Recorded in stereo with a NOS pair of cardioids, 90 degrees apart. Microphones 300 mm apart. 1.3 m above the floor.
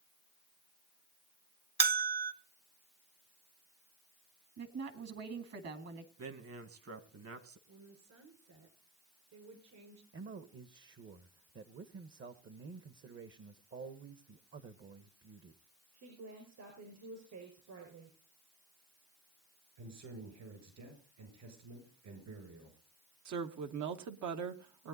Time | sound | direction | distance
1.8 | a bell | 35° right | 0.6 m
4.6 | a woman speaking | 55° right | 2 m
6.2 | a man speaking | 50° right | 1.9 m
7.7 | a woman speaking | 65° right | 6 m
10.1 | a man speaking | 40° right | 1.1 m
15.9 | a woman speaking | 65° right | 5 m
19.8 | a man speaking | 70° right | 7 m
23.2 | a woman speaking | 70° right | 1.3 m